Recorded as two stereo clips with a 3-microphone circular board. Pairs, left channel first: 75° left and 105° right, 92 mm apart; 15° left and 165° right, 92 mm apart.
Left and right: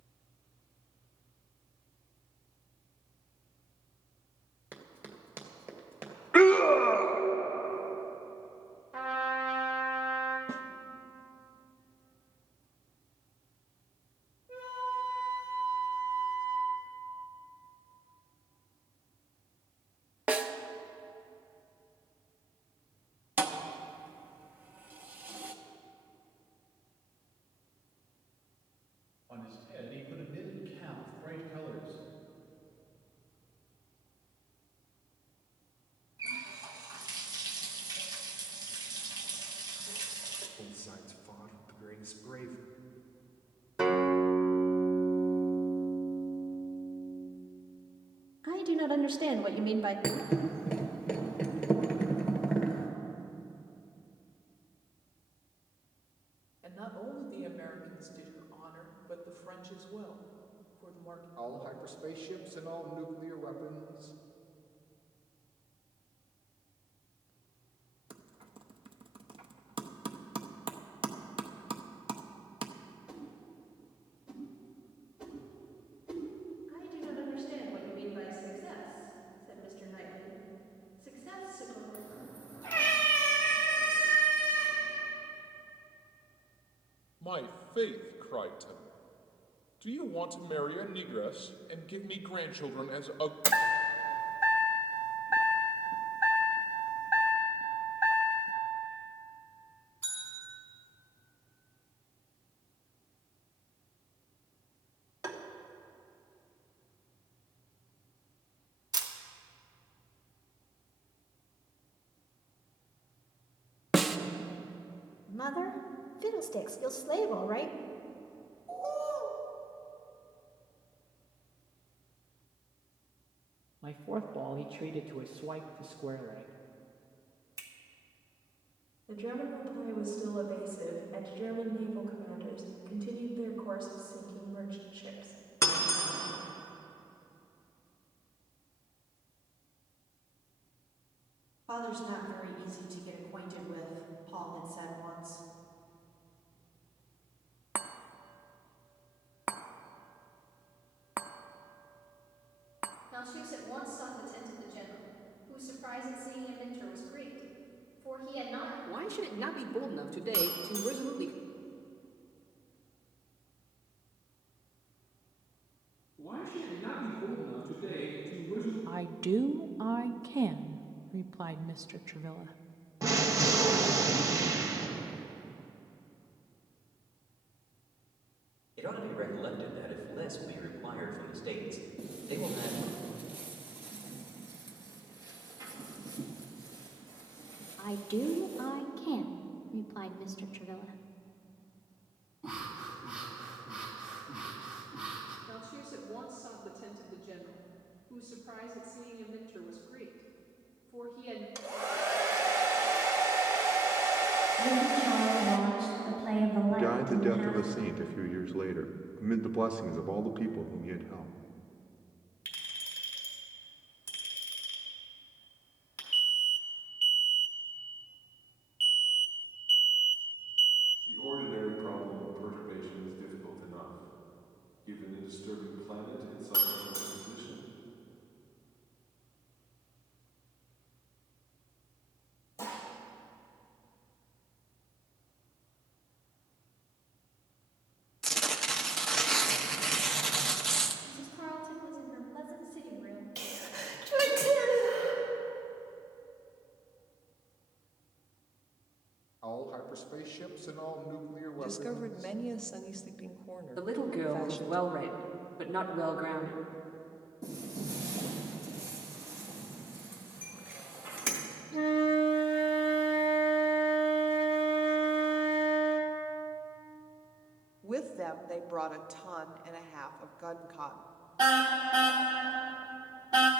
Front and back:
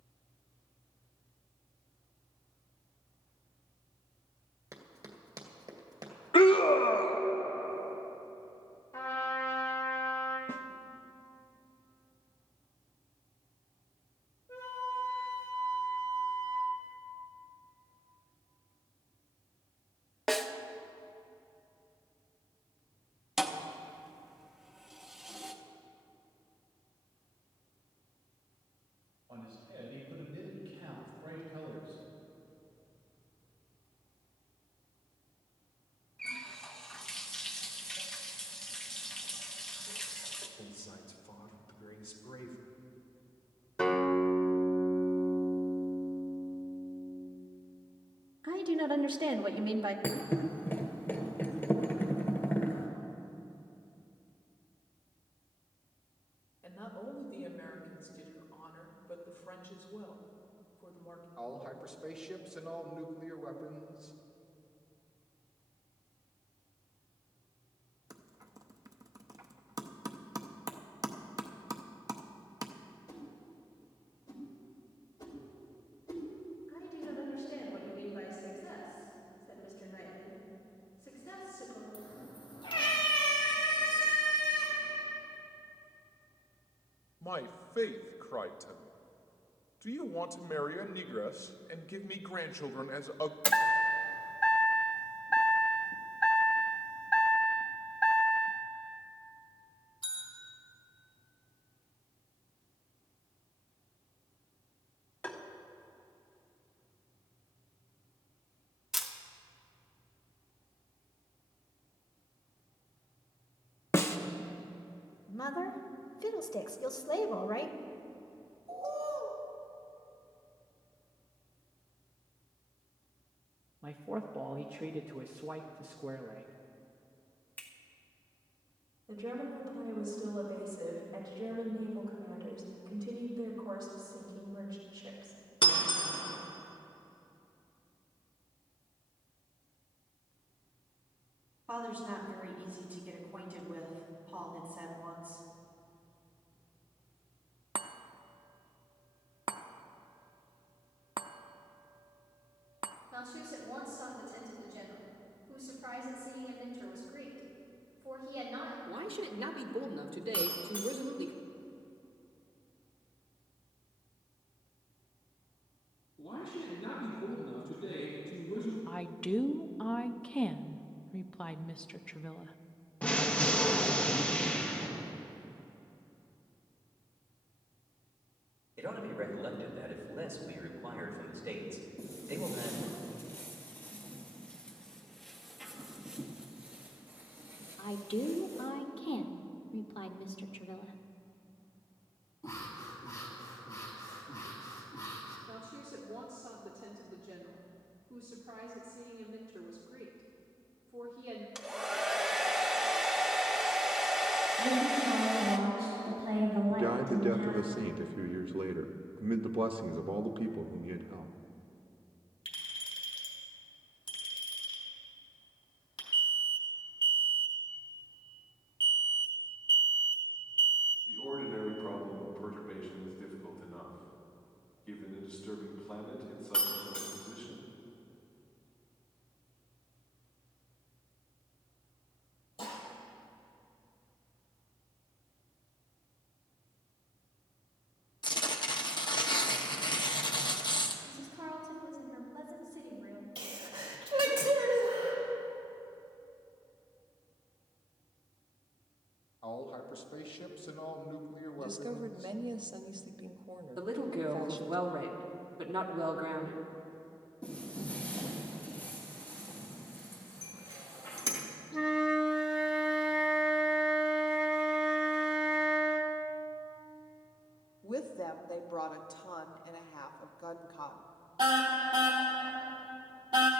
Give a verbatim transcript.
On his head, he put a knitted cap of bright colors. Both sides fought with the greatest bravery. I do not understand what you mean by... And not only the Americans did her honor, but the French as well, for the mark all hyperspace ships and all nuclear weapons. I do not understand what you mean by success, said Mister Knightley. Success, suppose. My faith, Crichton. Do you want to marry a negress and give me grandchildren as a... Mother? Fiddlesticks, you'll slave all right. My fourth ball he treated to a swipe to square leg. The German reply was still evasive, and German naval commanders continued their course of sinking merchant ships. Father's not very easy to get acquainted with, Paul had said once. Malchus at once sought the tent of the general, whose surprise at seeing him enter was great, for he had not... Why should it not be bold enough today to resolutely... Why should it not be bold enough today to resolutely... I do, I can, replied Mister Travilla. It ought to be recollected that if less will be required from the states, they will then... I do, I can, replied Mister Travilla. Malchus at once sought the tent of the general, whose surprise at seeing him enter was great, for he had... watched the play of the light. Died the death of a saint a few years later, amid the blessings of all the people whom he had helped. The ordinary problem of perturbation is difficult enough, given a disturbing planet in such a position. All hyperspace ships and all nuclear weapons. Discovered many a sunny sleeping corner. The little girl was well read, but not well grounded. With them, they brought a ton and a half of gun cotton.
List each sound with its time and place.
4.7 s running footsteps: 155° right, 1.9 m; by 7.3 s 160° right, 3 m
6.3 s a scream: straight ahead, 0.8 m
8.9 s a trumpet: 25° right, 2.5 m
10.5 s a snare drum: 45° right, 0.7 m
14.5 s a flute: 35° right, 3.5 m
20.3 s a snare drum: 65° right, 0.8 m
23.4 s a thud: 80° right, 1.0 m
29.3 s a man speaking: 150° right, 3.5 m
36.2 s a running tap: 65° right, 1.2 m
40.6 s a man speaking: 10° left, 1.9 m
43.8 s a guitar: 35° right, 1.4 m
48.4 s a woman speaking: 135° right, 1.0 m
50.0 s a thud: 10° left, 1.7 m
56.6 s a woman speaking: 50° right, 2.5 m
61.4 s a man speaking: 85° right, 1.6 m
68.1 s typing on a keyboard: 115° right, 0.7 m
73.1 s a whoosh: 25° right, 3 m
76.7 s a woman speaking: 35° right, 3.5 m
81.9 s a cat meowing: 10° left, 4.5 m
87.2 s a man speaking: 75° left, 0.6 m
93.4 s a chime: 50° right, 1.2 m
100.0 s a bell: 15° left, 3.5 m
105.2 s tapping: 55° right, 1.5 m
108.9 s a camera shutter: 80° right, 1.1 m
113.9 s a snare drum: 15° right, 0.6 m
115.3 s a woman speaking: 45° left, 0.8 m
118.7 s a bird: 175° right, 1.9 m
123.8 s a man speaking: 100° right, 0.6 m
127.6 s a finger snap: 55° right, 1.4 m
129.1 s a woman speaking: 130° right, 3 m
135.6 s breaking glass: 15° left, 5 m
141.7 s a woman speaking: 95° right, 4.5 m
147.8 s a chime: 170° right, 0.5 m
153.1 s a woman speaking: 125° right, 3.5 m
158.9 s a man speaking: 160° right, 1.4 m
160.3 s breaking glass: 55° right, 3.5 m
166.2 s a man speaking: 20° left, 5.5 m
168.9 s a woman speaking: 60° right, 0.5 m
173.0 s an explosion: 55° right, 0.9 m
178.8 s a man speaking: 105° right, 3 m
182.0 s footsteps: 25° right, 3 m; by 188.7 s 120° right, 3 m
187.8 s a woman speaking: 20° left, 0.8 m
192.4 s breathing: 25° right, 3 m
195.5 s a woman speaking: 140° right, 1.8 m
201.6 s a hair dryer: 85° right, 1.4 m
204.6 s a woman speaking: 175° right, 1.7 m
206.7 s a man speaking: straight behind, 0.7 m
212.4 s a clink: 10° left, 3 m
216.1 s an alarm: 170° left, 0.7 m
221.1 s a man speaking: 65° right, 5 m
226.5 s breaking glass: 65° right, 5 m
232.6 s dishes clattering: 20° left, 5.5 m
238.2 s tearing paper: 10° right, 0.7 m
241.0 s a woman speaking: 125° right, 4.5 m
243.3 s a sneeze: 155° right, 3 m
249.4 s a man speaking: 30° left, 1.2 m
251.6 s a woman speaking: 160° left, 0.7 m
253.8 s a woman speaking: 140° right, 1.8 m
257.4 s footsteps: 60° right, 4 m; by 261.4 s 40° right, 6 m
260.4 s a bicycle bell: 170° right, 2.5 m
261.7 s a flute: 85° right, 1.1 m
267.8 s a woman speaking: 25° right, 0.8 m
271.4 s a car horn: 145° right, 3 m